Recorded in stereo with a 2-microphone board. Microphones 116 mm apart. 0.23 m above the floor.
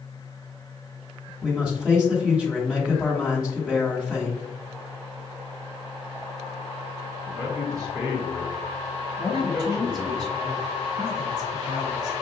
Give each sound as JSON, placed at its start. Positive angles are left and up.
{"t": 1.4, "sound": "a man speaking", "side_deg": -5, "distance_m": 1.8}
{"t": 7.3, "sound": "a man speaking", "side_deg": -30, "distance_m": 1.7}
{"t": 9.2, "sound": "a man speaking", "side_deg": -35, "distance_m": 1.9}